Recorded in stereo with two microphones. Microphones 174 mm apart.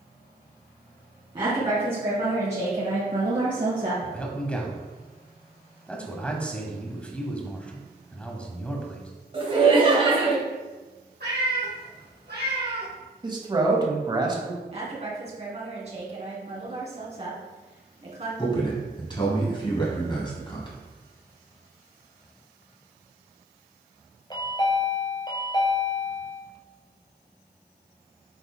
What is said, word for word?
After breakfast, Grandmother and Jake and I bundled ourselves up. Help them go. That's what I'd say to you if you was Marshall and I was in your place. His throat and breast. After breakfast, Grandmother and Jake and I bundled ourselves up and clapped. Open it and tell me if you recognize the content.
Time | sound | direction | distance
1.4 | a woman speaking | 30° right (ahead or behind) | 2.5 m
4.0 | a man speaking | 5° left (ahead or behind) | 1.2 m
9.3 | laughter | 35° right (ahead or behind) | 1.6 m
11.2 | a cat meowing | 75° right (ahead or behind) | 2 m
13.2 | a man speaking | 25° right (ahead or behind) | 1.1 m
14.7 | a woman speaking | 40° right (ahead or behind) | 2 m
18.4 | a man speaking | 30° left (ahead or behind) | 1.7 m
24.3 | a chime | 25° left (ahead or behind) | 1.4 m